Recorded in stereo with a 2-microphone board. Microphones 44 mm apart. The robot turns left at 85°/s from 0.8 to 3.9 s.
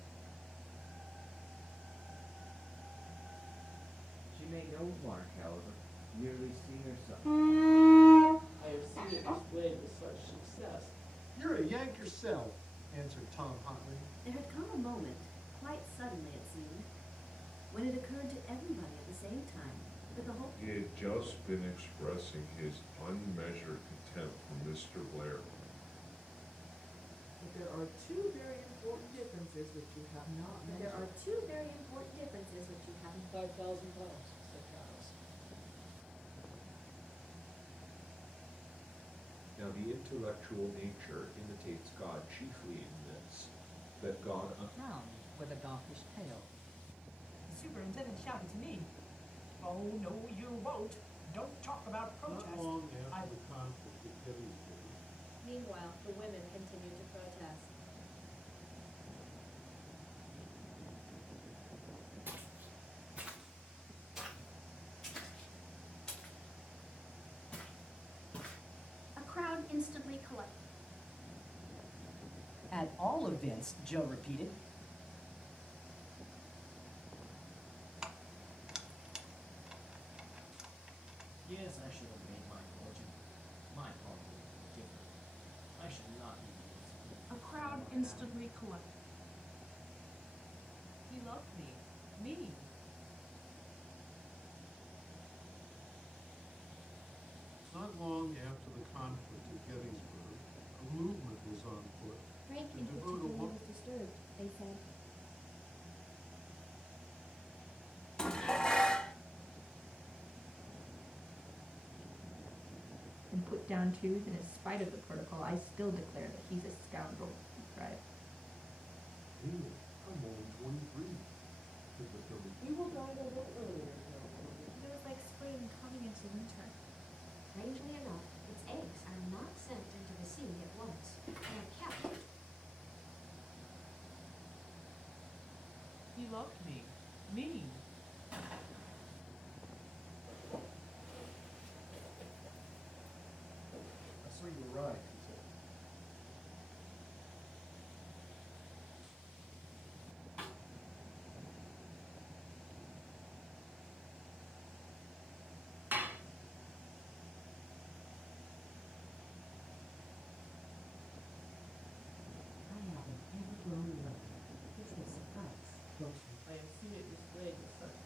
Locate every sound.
4.3 s a man speaking: 25° right (ahead or behind), 3 m
7.2 s a shout: 25° left (ahead or behind), 5 m
8.6 s a woman speaking: 10° right (ahead or behind), 4.5 m
11.4 s a man speaking: 10° right (ahead or behind), 1.4 m
14.2 s a woman speaking: 5° left (ahead or behind), 3.5 m
20.6 s a man speaking: 10° left (ahead or behind), 3.5 m
27.4 s a woman speaking: 25° left (ahead or behind), 5 m
30.7 s a woman speaking: 30° right (ahead or behind), 3 m
33.3 s a man speaking: 5° left (ahead or behind), 5 m
39.6 s a man speaking: 25° right (ahead or behind), 3 m
44.8 s a man speaking: 20° right (ahead or behind), 1.1 m
47.5 s a woman speaking: 20° left (ahead or behind), 1.5 m
52.3 s a man speaking: 10° right (ahead or behind), 5.5 m
55.4 s a woman speaking: 5° left (ahead or behind), 2.5 m
62.3 s footsteps: 50° right (ahead or behind), 1.6 m; by 68.6 s 25° left (ahead or behind), 5 m
69.2 s a woman speaking: 20° right (ahead or behind), 1.5 m
72.7 s a man speaking: 15° left (ahead or behind), 1.0 m
78.0 s keys jangling: 15° right (ahead or behind), 0.8 m
81.5 s a man speaking: 10° right (ahead or behind), 1.4 m
87.3 s a woman speaking: 15° right (ahead or behind), 1.7 m
91.1 s a woman speaking: 5° right (ahead or behind), 1.3 m
97.7 s a man speaking: 15° right (ahead or behind), 1.4 m
102.5 s a woman speaking: 10° right (ahead or behind), 4 m
108.2 s dishes clattering: 20° left (ahead or behind), 0.9 m
113.3 s a woman speaking: 30° right (ahead or behind), 1.4 m
119.4 s a man speaking: 55° right (ahead or behind), 1.9 m
122.6 s a woman speaking: 5° right (ahead or behind), 5.5 m
124.8 s a woman speaking: 20° right (ahead or behind), 2.5 m
127.5 s a woman speaking: 20° left (ahead or behind), 2 m
131.2 s footsteps: 10° right (ahead or behind), 4 m; by 132.3 s centre (ahead or behind), 5 m
136.2 s a woman speaking: centre (ahead or behind), 1.3 m
138.3 s a gunshot: 25° right (ahead or behind), 1.4 m
140.3 s a zipper: 10° left (ahead or behind), 5 m
144.2 s a man speaking: 15° left (ahead or behind), 4 m
150.4 s a snare drum: 20° left (ahead or behind), 5.5 m
155.9 s dishes clattering: 50° right (ahead or behind), 1.3 m
162.7 s a woman speaking: 30° left (ahead or behind), 3 m
166.5 s a woman speaking: 40° right (ahead or behind), 2.5 m